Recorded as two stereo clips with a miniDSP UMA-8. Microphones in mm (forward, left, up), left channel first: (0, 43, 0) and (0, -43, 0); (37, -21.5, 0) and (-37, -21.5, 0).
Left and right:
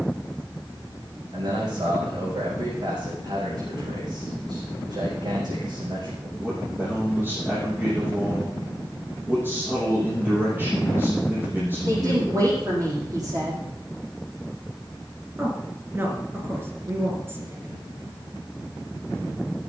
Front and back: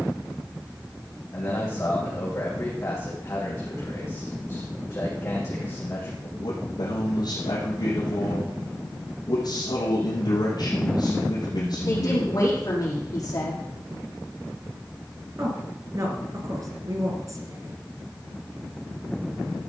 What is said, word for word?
And then I saw, and over every facet, patterns were traced, gigantic, symmetrical. What boundless aggregate of all? What subtle indirection and significance? They didn't wait for me, he said. Oh, no, of course, we won't.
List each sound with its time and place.
1.3 s a man speaking: 55° right, 6.5 m
6.4 s a man speaking: 25° right, 4.5 m
11.8 s a woman speaking: 40° right, 6.5 m
15.4 s a woman speaking: 150° right, 3 m